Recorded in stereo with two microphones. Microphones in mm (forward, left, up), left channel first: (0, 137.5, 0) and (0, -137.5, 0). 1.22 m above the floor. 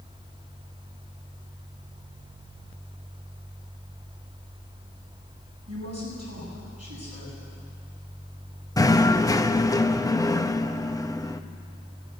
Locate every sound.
5.7 s a woman speaking: 65° right (ahead or behind), 8 m
8.8 s knocking: 10° left (ahead or behind), 0.7 m